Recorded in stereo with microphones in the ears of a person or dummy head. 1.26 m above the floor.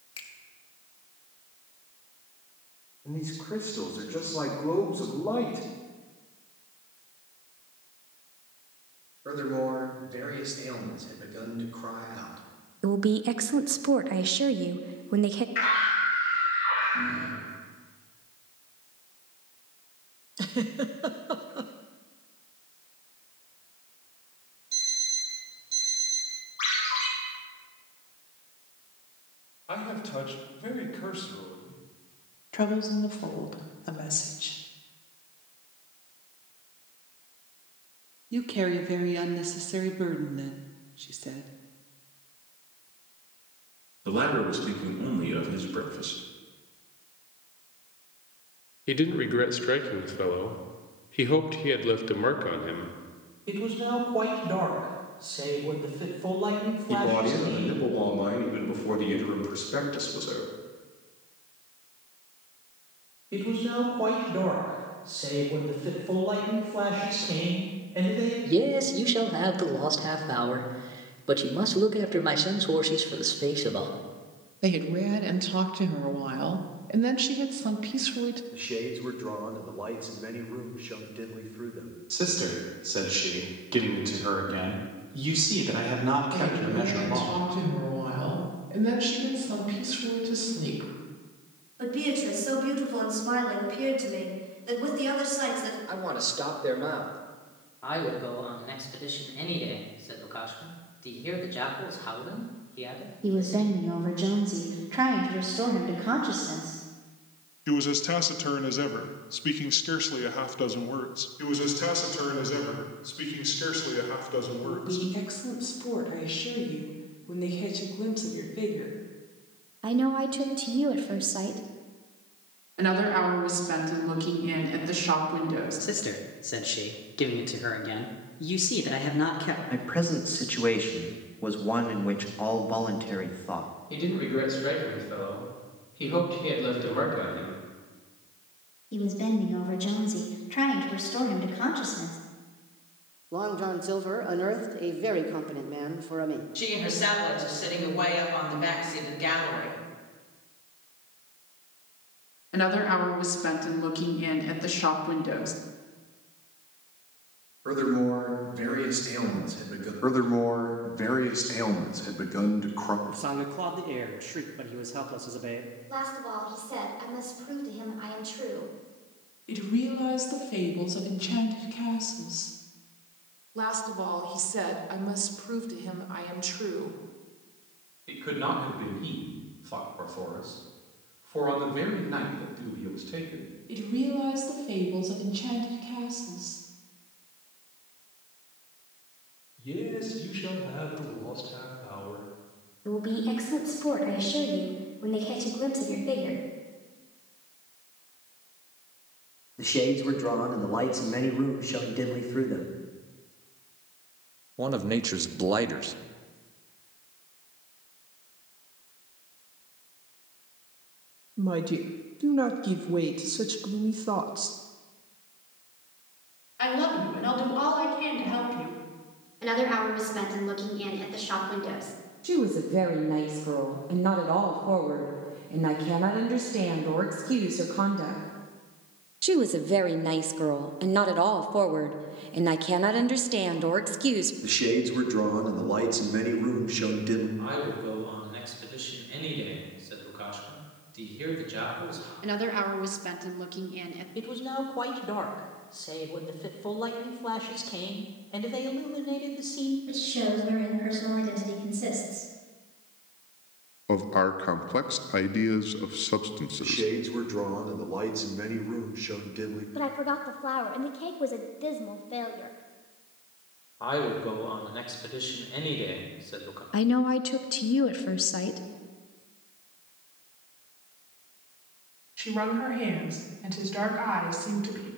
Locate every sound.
0.2 s a finger snap: 35° left (ahead or behind), 1.1 m
3.0 s a man speaking: 10° left (ahead or behind), 1.8 m
9.2 s a man speaking: 25° right (ahead or behind), 5.5 m
12.8 s a woman speaking: 60° right (ahead or behind), 0.6 m
15.6 s a scream: 55° left (ahead or behind), 6.5 m
20.4 s a giggle: 25° right (ahead or behind), 0.5 m
24.7 s an alarm clock: 20° right (ahead or behind), 6 m
26.6 s a ringtone: 50° left (ahead or behind), 6.5 m
29.7 s a man speaking: 40° left (ahead or behind), 2.5 m
32.5 s a woman speaking: 45° left (ahead or behind), 1.2 m
38.3 s a woman speaking: 35° right (ahead or behind), 0.6 m
44.0 s a man speaking: 90° right, 4 m
48.9 s a man speaking: 45° left (ahead or behind), 0.8 m
53.5 s a man speaking: 25° right (ahead or behind), 3 m
56.9 s a man speaking: 60° left (ahead or behind), 2.5 m
63.3 s a man speaking: 20° right (ahead or behind), 2 m
68.5 s a man speaking: 25° right (ahead or behind), 1.2 m
74.6 s a woman speaking: 55° right (ahead or behind), 1.0 m
78.5 s a man speaking: 10° right (ahead or behind), 1.6 m
82.1 s a man speaking: 35° right (ahead or behind), 2.5 m
86.3 s a woman speaking: 45° right (ahead or behind), 6 m
91.8 s a woman speaking: 55° right (ahead or behind), 3.5 m
95.9 s a man speaking: 20° right (ahead or behind), 1.9 m
97.8 s a man speaking: 15° left (ahead or behind), 2.5 m
103.2 s a woman speaking: 20° right (ahead or behind), 1.2 m
107.7 s a man speaking: 60° left (ahead or behind), 0.8 m
111.4 s a man speaking: 65° left (ahead or behind), 1.8 m
114.6 s a woman speaking: 30° left (ahead or behind), 3 m
119.8 s a woman speaking: 25° right (ahead or behind), 0.9 m
122.8 s a woman speaking: 65° right (ahead or behind), 2 m
125.8 s a man speaking: 60° left (ahead or behind), 0.8 m
129.7 s a man speaking: 10° left (ahead or behind), 1.1 m
133.9 s a man speaking: 30° left (ahead or behind), 4.5 m
138.9 s a woman speaking: 40° left (ahead or behind), 2 m
143.3 s a man speaking: 25° right (ahead or behind), 0.9 m
146.6 s a woman speaking: 55° left (ahead or behind), 4 m
152.5 s a woman speaking: 85° left, 1.5 m
157.7 s a man speaking: 65° right (ahead or behind), 3.5 m
160.0 s a man speaking: 15° left (ahead or behind), 1.1 m
163.1 s a man speaking: 45° right (ahead or behind), 0.7 m
165.9 s a woman speaking: 30° right (ahead or behind), 4 m
169.5 s a woman speaking: 80° left, 1.8 m
173.6 s a woman speaking: 70° right (ahead or behind), 1.4 m
178.1 s a man speaking: 20° right (ahead or behind), 4 m
183.7 s a woman speaking: 30° right (ahead or behind), 1.9 m
189.6 s a man speaking: 25° left (ahead or behind), 4 m
192.8 s a woman speaking: 20° left (ahead or behind), 3.5 m
199.6 s a man speaking: 15° left (ahead or behind), 1.4 m
204.6 s a man speaking: 20° right (ahead or behind), 0.5 m
211.4 s a woman speaking: 25° right (ahead or behind), 0.7 m
216.6 s a woman speaking: 65° left (ahead or behind), 3 m
219.4 s a woman speaking: centre (ahead or behind), 5 m
222.2 s a woman speaking: 50° right (ahead or behind), 0.9 m
229.2 s a woman speaking: 35° right (ahead or behind), 0.5 m
234.4 s a man speaking: 80° right, 1.5 m
237.4 s a man speaking: 85° right, 4 m
242.2 s a woman speaking: 50° right (ahead or behind), 1.2 m
244.2 s a man speaking: 20° left (ahead or behind), 1.4 m
249.9 s a woman speaking: 50° right (ahead or behind), 6 m
253.9 s a man speaking: 55° left (ahead or behind), 0.6 m
256.6 s a man speaking: 15° right (ahead or behind), 1.7 m
259.8 s a woman speaking: 35° left (ahead or behind), 0.8 m
263.8 s a man speaking: 20° left (ahead or behind), 1.6 m
266.7 s a woman speaking: 75° left (ahead or behind), 0.7 m
272.2 s a woman speaking: 10° right (ahead or behind), 3.5 m